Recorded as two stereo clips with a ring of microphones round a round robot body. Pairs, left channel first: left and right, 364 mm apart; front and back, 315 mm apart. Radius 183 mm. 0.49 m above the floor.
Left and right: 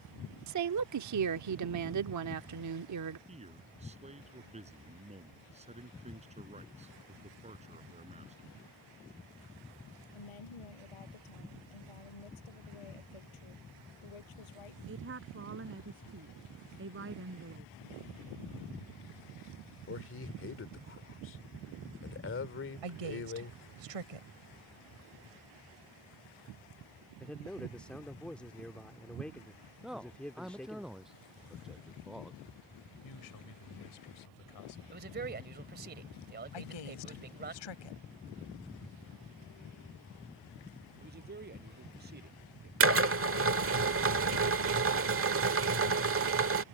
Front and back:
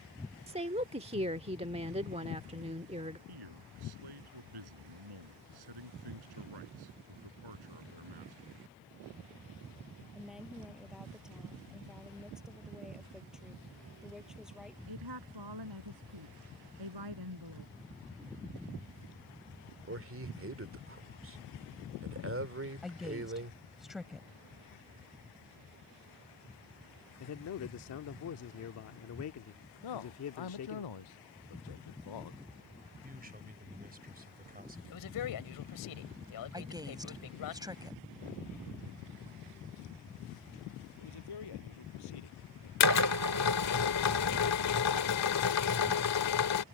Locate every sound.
0.5 s a woman speaking: 115° right
3.3 s a man speaking: 165° right
10.1 s a woman speaking: 90° left
14.9 s a woman speaking: 150° right
19.9 s a man speaking: 140° left
22.8 s a woman speaking: 90° right
27.2 s a man speaking: 5° left
29.8 s a man speaking: straight ahead
33.0 s a man speaking: 120° left
34.9 s a man speaking: 25° right
36.5 s a woman speaking: 100° left
41.0 s a man speaking: 25° right
42.8 s a drill: 40° right